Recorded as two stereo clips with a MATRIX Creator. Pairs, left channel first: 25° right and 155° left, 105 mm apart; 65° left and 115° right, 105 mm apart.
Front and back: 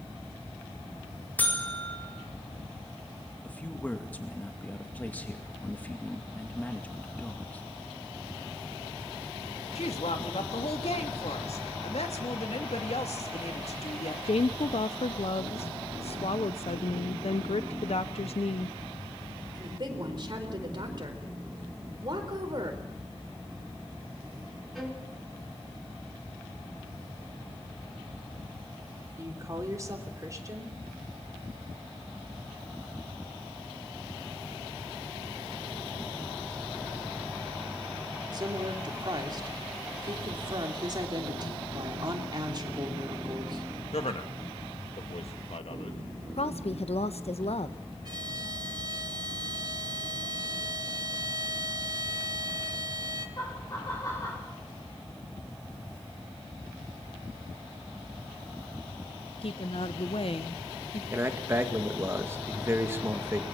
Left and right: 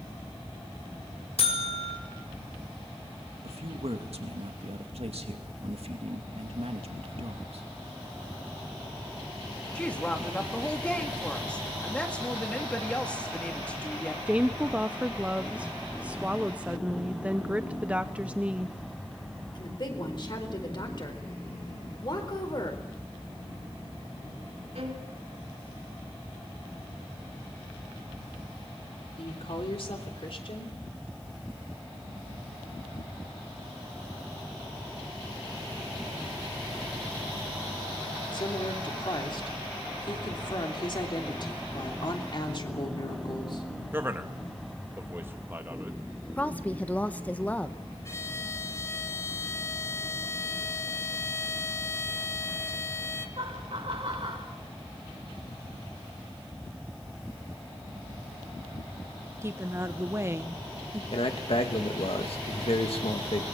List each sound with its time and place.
1.4 s a buzzer: 50° left, 5 m
3.4 s a man speaking: 100° right, 2 m
9.8 s a woman speaking: 10° right, 2.5 m
14.3 s a woman speaking: 35° right, 0.7 m
19.6 s a woman speaking: 110° left, 4.5 m
24.8 s a violin: 115° right, 5 m
29.2 s a woman speaking: 100° left, 3 m
38.3 s a woman speaking: 110° left, 3 m
43.9 s a man speaking: 45° right, 1.7 m
46.4 s a woman speaking: 10° right, 1.1 m
48.0 s a violin: 120° left, 1.6 m
53.4 s laughter: 80° right, 3.5 m
59.4 s a woman speaking: 50° right, 1.1 m
61.1 s a man speaking: 90° left, 2 m